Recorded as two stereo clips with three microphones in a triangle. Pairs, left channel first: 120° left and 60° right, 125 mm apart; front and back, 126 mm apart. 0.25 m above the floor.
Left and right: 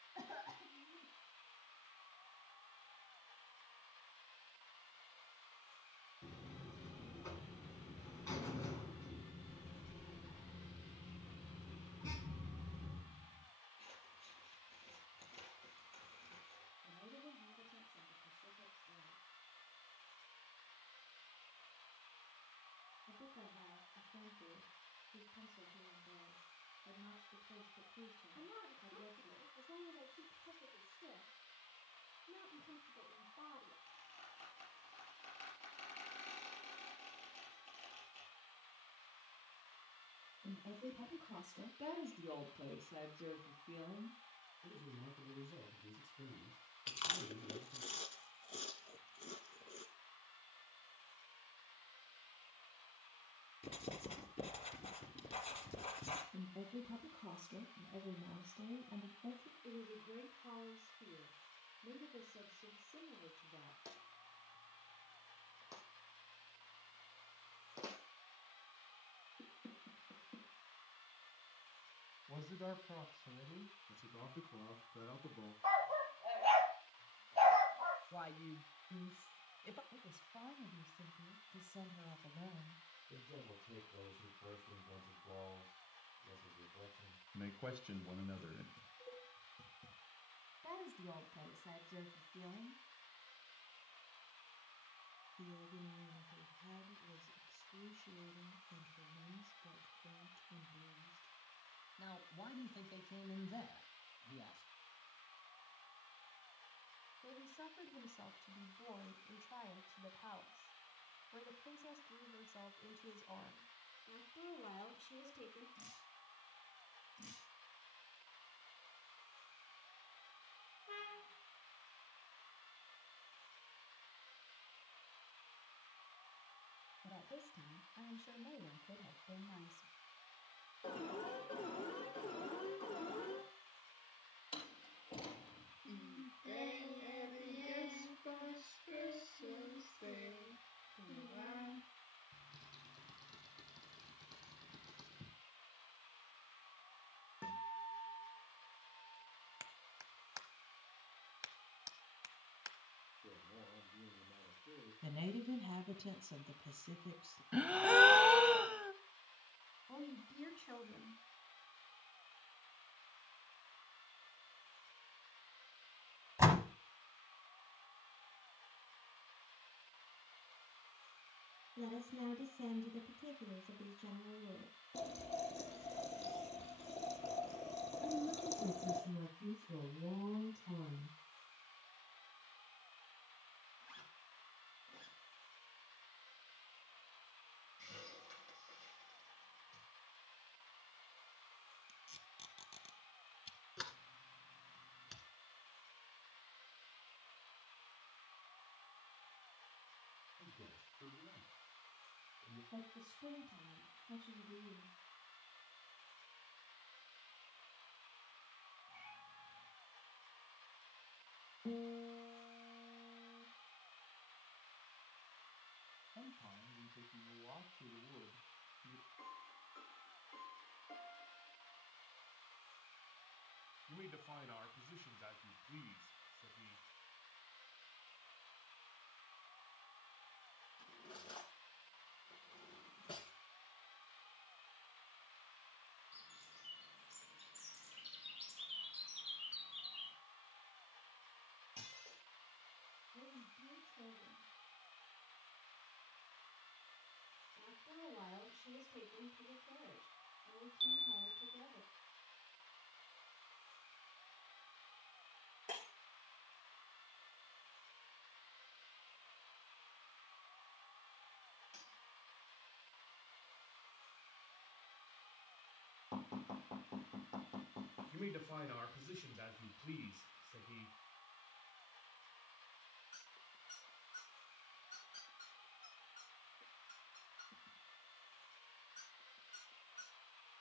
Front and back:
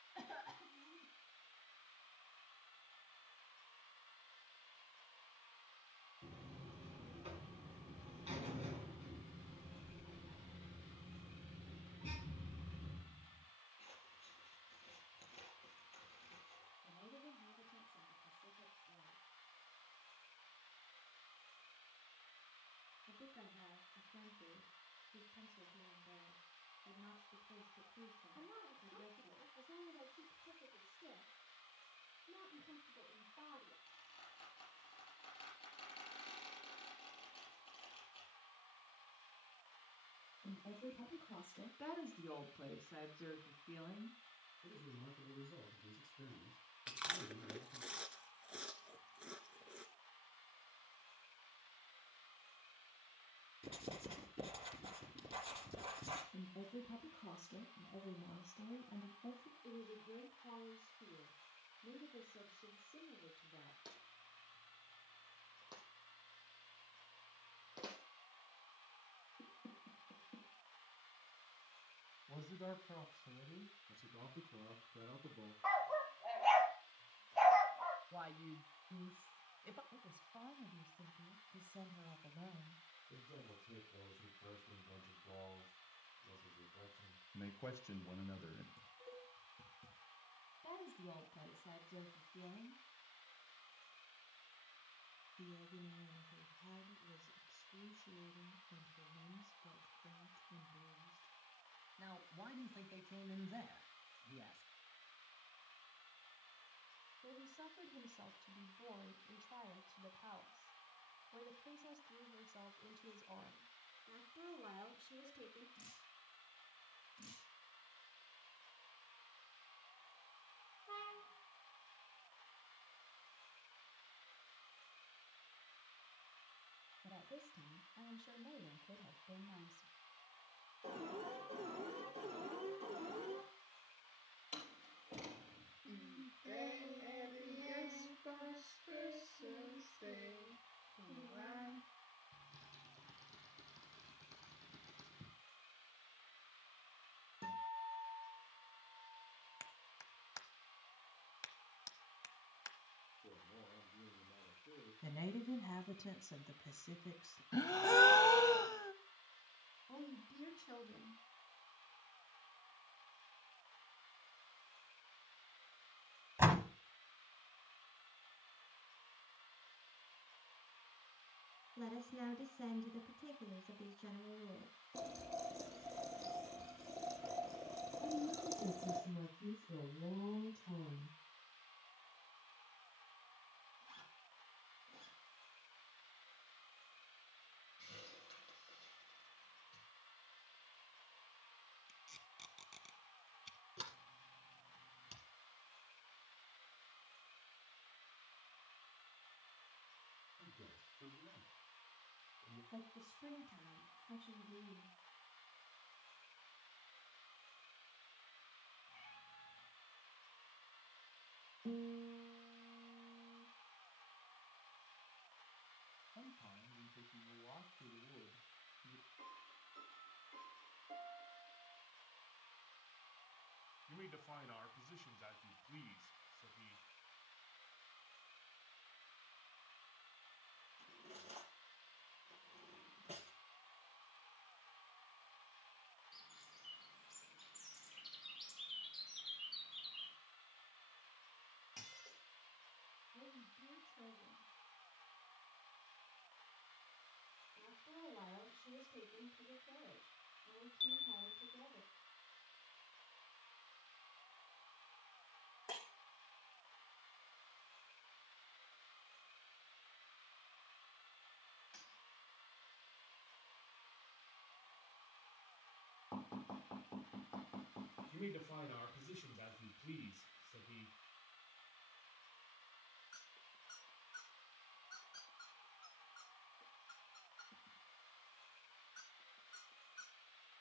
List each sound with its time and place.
0.1 s a cough: 100° right, 1.3 m
6.2 s a buzzer: straight behind, 2.5 m
12.0 s a thud: 50° right, 6 m
13.8 s scissors: 30° right, 3.5 m
16.8 s a woman speaking: 45° right, 4 m
23.1 s a woman speaking: 110° right, 3.5 m
28.4 s a woman speaking: 100° right, 5 m
33.9 s a squeak: 40° right, 4 m
40.4 s a woman speaking: 45° right, 6.5 m
41.8 s a woman speaking: 80° right, 2.5 m
44.6 s a man speaking: 55° right, 4 m
46.9 s chewing: 100° left, 0.8 m
53.6 s writing: 150° left, 2.5 m
56.3 s a woman speaking: 30° right, 3 m
59.6 s a woman speaking: 45° right, 3.5 m
63.9 s a drawer: 125° right, 3 m
69.4 s knocking: 5° left, 2 m
72.3 s a man speaking: 25° left, 1.2 m
73.9 s a man speaking: straight behind, 1.7 m
75.6 s a dog barking: 95° right, 1.6 m
78.1 s a woman speaking: 140° left, 1.0 m
79.9 s a woman speaking: 125° right, 1.1 m
83.1 s a man speaking: 20° right, 8 m
87.3 s a man speaking: 5° left, 1.0 m
88.8 s dishes clattering: 145° right, 4 m
90.6 s a woman speaking: 5° right, 1.7 m
95.4 s a woman speaking: 60° right, 2 m
102.0 s a man speaking: 130° left, 1.4 m
107.2 s a woman speaking: 175° left, 1.3 m
114.1 s a woman speaking: 140° left, 2.5 m
115.8 s dripping: 55° right, 7 m
120.9 s a trumpet: 70° right, 6.5 m
127.0 s a woman speaking: 165° left, 1.3 m
130.8 s an alarm: 160° left, 2.5 m
134.5 s a door slam: 165° left, 3 m
135.8 s singing: 120° left, 0.6 m
142.3 s typing on a keyboard: 115° right, 3 m
147.4 s a guitar: 135° right, 3 m
149.6 s a clap: 30° right, 0.8 m
153.1 s a man speaking: 25° right, 4.5 m
155.0 s a woman speaking: 55° right, 1.5 m
157.5 s a gasp: 5° left, 0.5 m
159.9 s a woman speaking: 45° left, 1.7 m
166.4 s a door slam: 115° right, 1.0 m
171.8 s a woman speaking: 85° right, 2.5 m
174.9 s boiling: 120° left, 1.3 m
178.0 s a woman speaking: 50° right, 7 m
183.8 s a zipper: 140° right, 4.5 m
187.8 s a hiss: 45° right, 7.5 m
191.9 s tape being pulled: 90° left, 0.8 m
193.8 s a sliding door: 150° right, 1.6 m
200.4 s a man speaking: 135° right, 6.5 m
202.7 s a woman speaking: 90° right, 2 m
208.9 s a cat meowing: 15° left, 3 m
211.7 s a guitar: 155° right, 3.5 m
216.2 s a man speaking: 10° right, 1.5 m
219.2 s a piano: 175° right, 2 m
223.9 s a man speaking: 80° right, 1.3 m
230.8 s cutlery clinking: 165° left, 1.8 m
236.1 s a bird: 90° right, 1.7 m
241.8 s dishes clattering: 90° right, 3 m
243.1 s a woman speaking: 85° right, 3.5 m
247.6 s a woman speaking: 75° right, 6.5 m
250.8 s a chime: 20° right, 1.3 m
255.7 s breaking glass: 65° right, 6.5 m
261.7 s a dropped coin: 80° right, 6.5 m
266.1 s tapping: 70° right, 7 m
268.1 s a man speaking: 5° right, 4 m
273.1 s a squeak: 55° right, 1.4 m